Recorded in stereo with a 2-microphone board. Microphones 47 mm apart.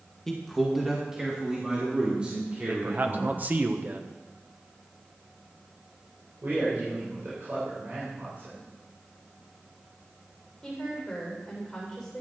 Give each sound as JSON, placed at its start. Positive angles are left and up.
{"t": 0.3, "sound": "a man speaking", "side_deg": 10, "distance_m": 1.5}
{"t": 2.7, "sound": "a man speaking", "side_deg": -40, "distance_m": 1.2}
{"t": 6.4, "sound": "a man speaking", "side_deg": -50, "distance_m": 4.5}
{"t": 10.6, "sound": "a woman speaking", "side_deg": 10, "distance_m": 7.0}